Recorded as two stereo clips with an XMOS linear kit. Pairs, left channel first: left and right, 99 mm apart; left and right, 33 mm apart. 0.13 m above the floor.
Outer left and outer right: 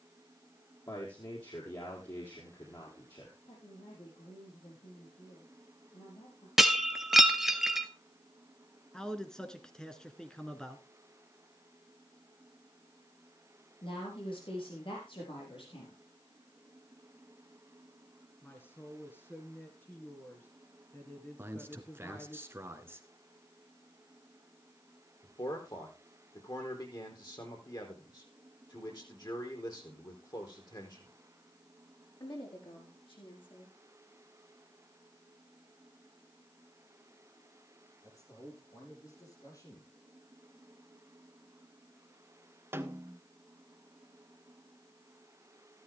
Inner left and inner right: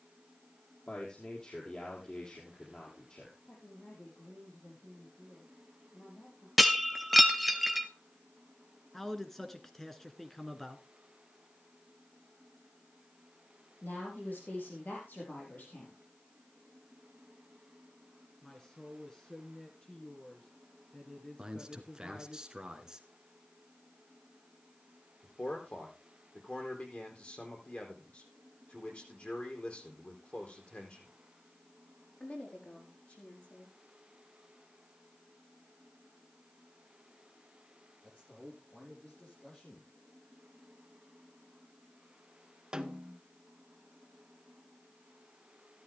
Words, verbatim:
By its nature, the allegation could not be checked. How did such a catastrophe come about? Now he was facing that survivor's camp. My soul is so knit to yours that it is Lions took fast strides. At four o'clock, the coroner began to sum up the evidence, to which the jury listened with close attention. A minute ago, Shannon said. That's the whole point of this discussion.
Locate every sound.
0.9 s a man speaking: 40° left (ahead or behind), 4 m
3.5 s a woman speaking: 70° left (ahead or behind), 5 m
6.6 s breaking glass: 5° right (ahead or behind), 0.9 m
8.9 s a man speaking: 5° left (ahead or behind), 1.6 m
13.8 s a woman speaking: 60° left (ahead or behind), 5 m
18.4 s a woman speaking: 20° left (ahead or behind), 1.8 m
21.4 s a man speaking: 25° right (ahead or behind), 1.7 m
25.2 s a man speaking: 45° left (ahead or behind), 4.5 m
32.2 s a woman speaking: 55° left (ahead or behind), 6 m
38.0 s a man speaking: 30° left (ahead or behind), 5 m
42.7 s a snare drum: 25° right (ahead or behind), 0.7 m